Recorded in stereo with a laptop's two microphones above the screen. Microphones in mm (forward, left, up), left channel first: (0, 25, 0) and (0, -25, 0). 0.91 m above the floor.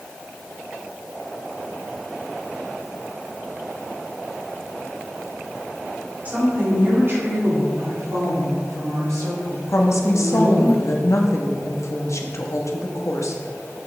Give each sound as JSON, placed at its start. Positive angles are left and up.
{"t": 6.2, "sound": "a woman speaking", "side_deg": -30, "distance_m": 2.5}
{"t": 9.7, "sound": "a woman speaking", "side_deg": 65, "distance_m": 1.0}